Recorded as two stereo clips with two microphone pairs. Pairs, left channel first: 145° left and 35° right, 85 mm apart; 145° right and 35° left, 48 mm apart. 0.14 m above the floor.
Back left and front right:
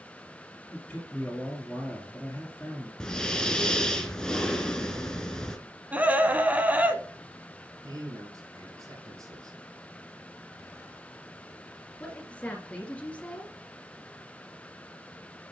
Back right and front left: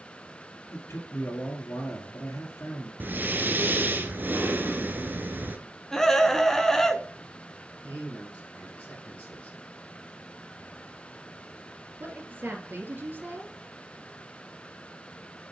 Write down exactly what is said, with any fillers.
It took me a long while, but I have found it. He wants acceptances. What exactly did you say?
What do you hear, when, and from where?
0.7 s a man speaking: 135° right, 2.5 m
3.0 s breathing: 65° left, 1.3 m
5.9 s a scream: 80° right, 1.1 m
7.8 s a man speaking: 85° right, 4.5 m
12.0 s a woman speaking: 75° left, 3 m